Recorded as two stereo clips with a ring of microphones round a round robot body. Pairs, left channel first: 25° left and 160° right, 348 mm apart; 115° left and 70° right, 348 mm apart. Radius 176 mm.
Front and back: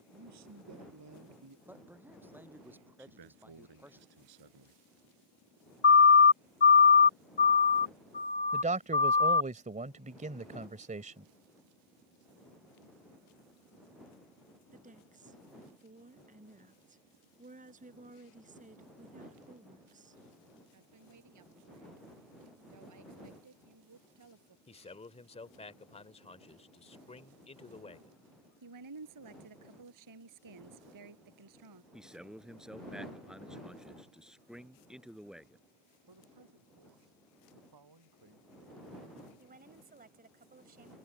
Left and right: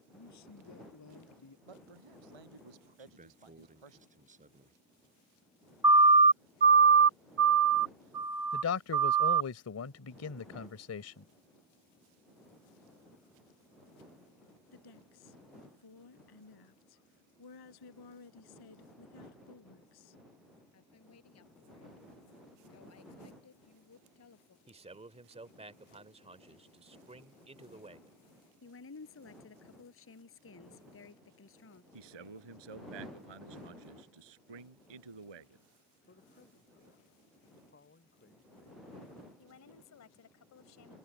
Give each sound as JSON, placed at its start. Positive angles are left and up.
{"t": 0.1, "sound": "a man speaking", "azimuth_deg": 155}
{"t": 1.7, "sound": "a man speaking", "azimuth_deg": -75}
{"t": 3.0, "sound": "a man speaking", "azimuth_deg": -135}
{"t": 5.8, "sound": "a siren", "azimuth_deg": 5}
{"t": 8.5, "sound": "a man speaking", "azimuth_deg": 140}
{"t": 14.7, "sound": "a woman speaking", "azimuth_deg": 135}
{"t": 20.7, "sound": "a woman speaking", "azimuth_deg": 160}
{"t": 24.7, "sound": "a man speaking", "azimuth_deg": -25}
{"t": 28.6, "sound": "a woman speaking", "azimuth_deg": 165}
{"t": 31.9, "sound": "a man speaking", "azimuth_deg": -70}
{"t": 36.1, "sound": "a man speaking", "azimuth_deg": 175}
{"t": 39.4, "sound": "a woman speaking", "azimuth_deg": 145}